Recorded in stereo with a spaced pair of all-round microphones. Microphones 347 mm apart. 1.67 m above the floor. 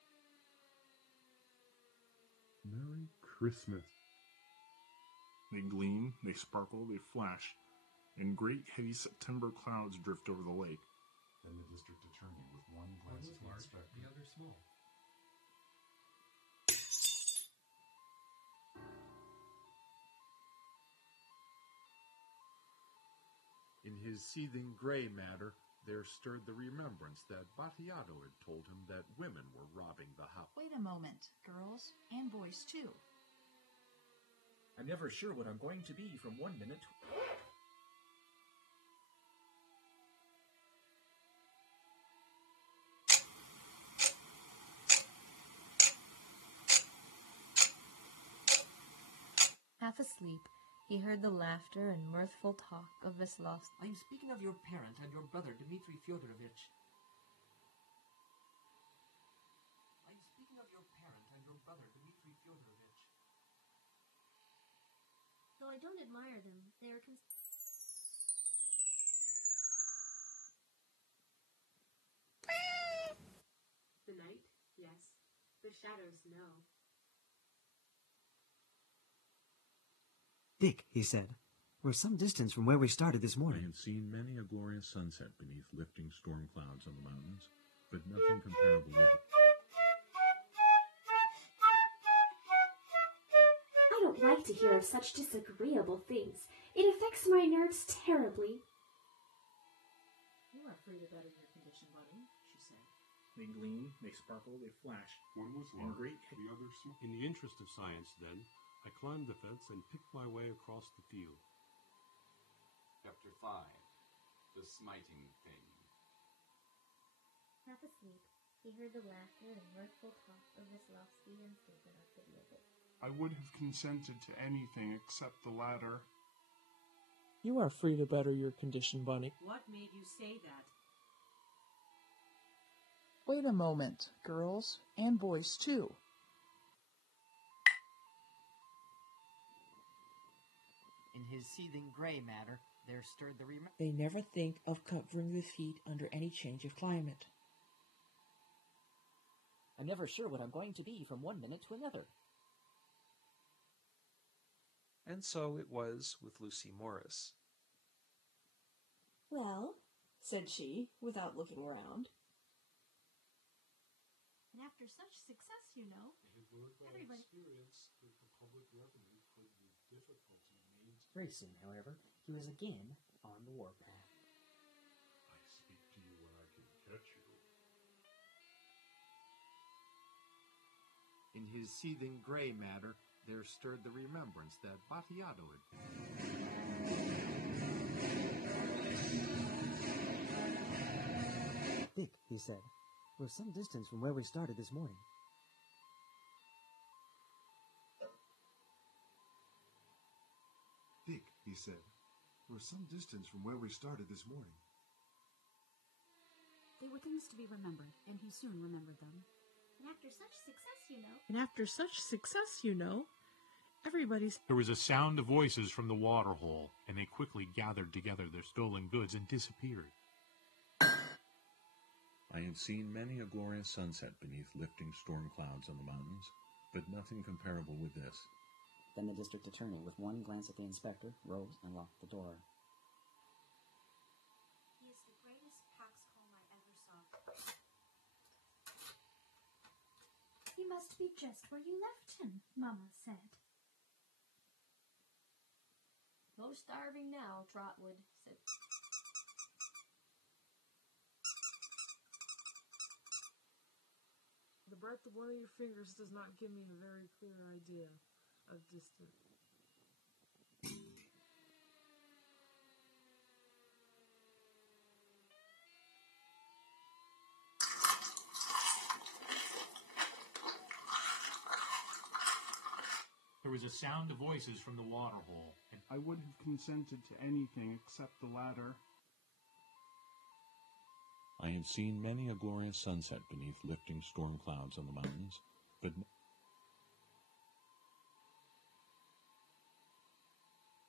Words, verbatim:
Merry Christmas. They gleam, they sparkle, they flash, and great heavy September clouds drift over the lake. Then the district attorney, with one glance at the large, inspector. The other small. In his seething gray matter, there stirred the remembrance that Battiato had told him that women were robbing the house. Wait a moment, girls, and boys too. I'm never sure what I'm going to be from one minute. Half asleep, he heard the laughter and mirthful talk of Veslovsky. I'm speaking of your parent and your brother, Dmitri Fyodorovich. I'm speaking of your parent and your brother, Dmitri Fyodorovich. Though I don't admire them, they are cons- The night, yes. The shadows, no. Dick, he said, we're some distance from where we started this morning. I had seen many a glorious sunset beneath lifting storm clouds on the mountains, but nothing comparable with it. I don't like to hear of such disagreeable things. It affects my nerves terribly. You are free to better your condition, buddy, she said. They gleam, they sparkle, they flash. One was large, great... the other small. In the interest of science, then, I climbed the fence and picked my way across the field. Chapter five. The Smiting Thing. Half asleep, he heard the laughter and mirthful talk of Veslovsky and Stephen Arkadyevich. I would have consented to anything except the latter. You are free to better your condition, Bunny. What made you say that? Wait a moment, girls, and boys too. In his seething gray matter, there stirred the rem- They never think of covering their feet under any change of climate. I'm never sure what I'm going to be from one minute to another. And so it was with Lucy Morris. Well, said she, without looking around. And after such success, you know, everybody... experience that the public revenue could with difficulty maintain. Very soon, however, he was again on the warpath. I speak to you when I can catch you. In his seething gray matter, there stirred the remembrance that Battiato had... Dick, he said, we're some distance from where we started this morning. Dick, he said, we're some distance from where we started this morning. They were things to be remembered, and he soon remembered them. And after such success, you know... And after such success, you know, everybody's... There was a sound of voices from the water hole, and they quickly gathered together their stolen goods and disappeared. I had seen many a glorious sunset beneath lifting storm clouds on the mountains, but nothing comparable with this. Then the district attorney, with one glance at the inspector, rose and locked the door. He is the greatest coxcomb I ever saw. He must be just where you left him, Mama said. No starving now, Trotwood, said... The breadth of one of your fingers does not give me a very clear idea of distance. There was a sound of voices from the water hole. And I would have consented to anything except the latter. I had seen many a glorious sunset beneath lifting storm clouds on the mountains, but...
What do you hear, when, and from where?
2.6 s a man speaking: 40° left (ahead or behind), 1.0 m
5.5 s a man speaking: 60° right (ahead or behind), 1.1 m
11.4 s a man speaking: 90° right, 4.5 m
13.1 s a man speaking: 40° right (ahead or behind), 7 m
16.7 s dishes clattering: 15° left (ahead or behind), 2 m
18.8 s a piano: 45° right (ahead or behind), 4.5 m
23.8 s a man speaking: 45° left (ahead or behind), 1.2 m
30.6 s a woman speaking: 65° right (ahead or behind), 1.5 m
34.8 s a man speaking: 35° right (ahead or behind), 2 m
37.0 s a zipper: 35° right (ahead or behind), 6.5 m
43.1 s ticking: 65° right (ahead or behind), 0.9 m
49.8 s a woman speaking: 85° right, 0.8 m
53.8 s a man speaking: 75° right (ahead or behind), 2 m
60.0 s a man speaking: 85° right, 5 m
65.6 s a woman speaking: 55° right (ahead or behind), 2 m
67.3 s a chime: 50° right (ahead or behind), 2.5 m
72.4 s a cat meowing: centre (ahead or behind), 0.9 m
74.1 s a woman speaking: 35° left (ahead or behind), 4.5 m
80.6 s a man speaking: 60° left (ahead or behind), 0.6 m
83.5 s a man speaking: 40° left (ahead or behind), 0.8 m
88.2 s a flute: 60° right (ahead or behind), 0.6 m
93.9 s a woman speaking: 30° right (ahead or behind), 5.5 m
100.5 s a woman speaking: 45° right (ahead or behind), 4 m
103.4 s a man speaking: 30° right (ahead or behind), 2.5 m
105.3 s a man speaking: 90° right, 4 m
107.0 s a man speaking: 70° left (ahead or behind), 1.1 m
113.0 s a man speaking: 85° right, 4 m
117.7 s a woman speaking: 30° right (ahead or behind), 3.5 m
123.0 s a man speaking: 70° right (ahead or behind), 1.5 m
127.4 s a woman speaking: 15° right (ahead or behind), 0.7 m
129.4 s a woman speaking: 45° right (ahead or behind), 3.5 m
133.3 s a woman speaking: 10° left (ahead or behind), 0.7 m
137.7 s tapping: 85° left, 0.5 m
141.1 s a man speaking: 80° right, 0.9 m
143.8 s a woman speaking: 20° left (ahead or behind), 1.3 m
149.8 s a man speaking: 15° right (ahead or behind), 1.1 m
155.1 s a man speaking: centre (ahead or behind), 1.1 m
159.3 s a woman speaking: 15° left (ahead or behind), 3 m
164.5 s a woman speaking: 65° right (ahead or behind), 3 m
166.2 s a man speaking: 75° right (ahead or behind), 4.5 m
171.2 s a man speaking: 10° left (ahead or behind), 1.9 m
175.3 s a man speaking: 45° right (ahead or behind), 5 m
181.3 s a man speaking: 50° right (ahead or behind), 1.1 m
185.7 s singing: 25° right (ahead or behind), 1.5 m
192.0 s a man speaking: 10° left (ahead or behind), 0.5 m
198.0 s a cowbell: 45° right (ahead or behind), 1.1 m
201.1 s a man speaking: 55° right (ahead or behind), 2 m
206.8 s a woman speaking: 45° left (ahead or behind), 1.2 m
209.8 s a woman speaking: 45° right (ahead or behind), 3.5 m
211.3 s a woman speaking: 40° left (ahead or behind), 0.5 m
214.5 s a man speaking: 70° left (ahead or behind), 0.6 m
220.8 s hammering: 10° left (ahead or behind), 0.8 m
222.3 s a man speaking: 25° right (ahead or behind), 1.4 m
229.0 s a man speaking: 15° right (ahead or behind), 1.3 m
234.8 s a woman speaking: 50° right (ahead or behind), 6.5 m
237.1 s keys jangling: 50° right (ahead or behind), 3.5 m
240.6 s a woman speaking: 80° right, 2.5 m
246.4 s a woman speaking: 70° right (ahead or behind), 3 m
248.5 s a squeak: 10° right (ahead or behind), 0.5 m
254.7 s a woman speaking: 45° left (ahead or behind), 1.1 m
260.6 s a clunk: 50° left (ahead or behind), 1.4 m
267.6 s chewing: 80° left, 2.0 m
273.4 s a man speaking: 80° right, 2 m
275.9 s a man speaking: 65° left (ahead or behind), 0.9 m
281.4 s a man speaking: 20° right (ahead or behind), 0.6 m
285.0 s a snare drum: 35° right (ahead or behind), 0.6 m